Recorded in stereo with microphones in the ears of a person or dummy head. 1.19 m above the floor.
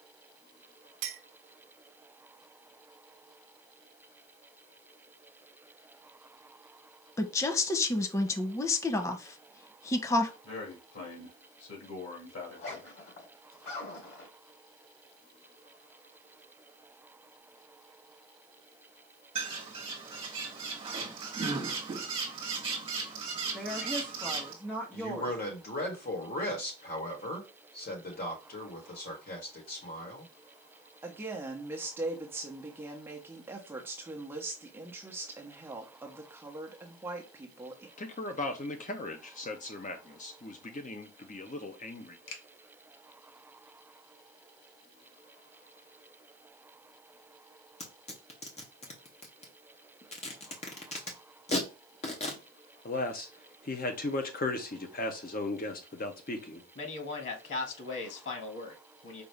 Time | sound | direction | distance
1.0 | a clink | 70° right (ahead or behind) | 0.7 m
7.2 | a woman speaking | 20° left (ahead or behind) | 0.6 m
10.4 | a man speaking | 85° left | 1.6 m
12.5 | a zipper | 75° left (ahead or behind) | 3.5 m
19.4 | a bird | 25° right (ahead or behind) | 1.2 m
23.5 | a woman speaking | 5° left (ahead or behind) | 0.9 m
24.9 | a man speaking | 45° left (ahead or behind) | 1.6 m
31.0 | a woman speaking | 15° right (ahead or behind) | 0.8 m
38.0 | a man speaking | 35° left (ahead or behind) | 0.5 m
42.3 | a finger snap | 70° left (ahead or behind) | 1.6 m
47.8 | tearing paper | 25° left (ahead or behind) | 0.8 m
52.9 | a man speaking | 40° left (ahead or behind) | 0.6 m
56.8 | a man speaking | 70° left (ahead or behind) | 1.5 m